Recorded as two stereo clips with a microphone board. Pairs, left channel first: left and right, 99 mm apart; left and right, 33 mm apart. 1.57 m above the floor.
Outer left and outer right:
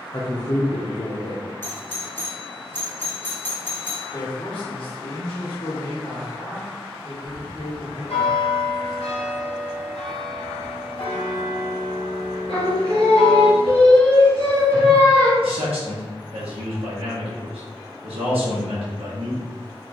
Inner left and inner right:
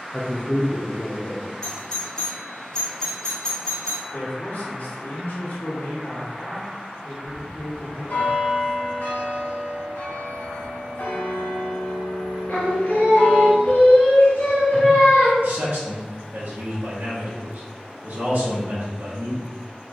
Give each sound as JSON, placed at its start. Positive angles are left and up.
{"t": 0.1, "sound": "a man speaking", "side_deg": 45, "distance_m": 0.7}
{"t": 1.6, "sound": "a doorbell", "side_deg": 20, "distance_m": 0.8}
{"t": 4.1, "sound": "a man speaking", "side_deg": 60, "distance_m": 1.5}
{"t": 7.2, "sound": "a bell", "side_deg": 70, "distance_m": 0.9}
{"t": 12.5, "sound": "singing", "side_deg": 65, "distance_m": 1.2}
{"t": 15.4, "sound": "a man speaking", "side_deg": -65, "distance_m": 0.8}